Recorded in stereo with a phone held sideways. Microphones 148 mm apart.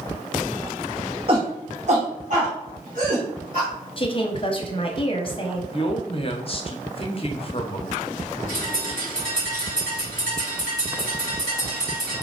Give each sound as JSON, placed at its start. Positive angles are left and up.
{"t": 1.3, "sound": "a shout", "side_deg": -40, "distance_m": 0.8}
{"t": 4.0, "sound": "a woman speaking", "side_deg": 35, "distance_m": 0.9}
{"t": 5.7, "sound": "a woman speaking", "side_deg": 40, "distance_m": 0.7}
{"t": 8.5, "sound": "a bird", "side_deg": -70, "distance_m": 1.9}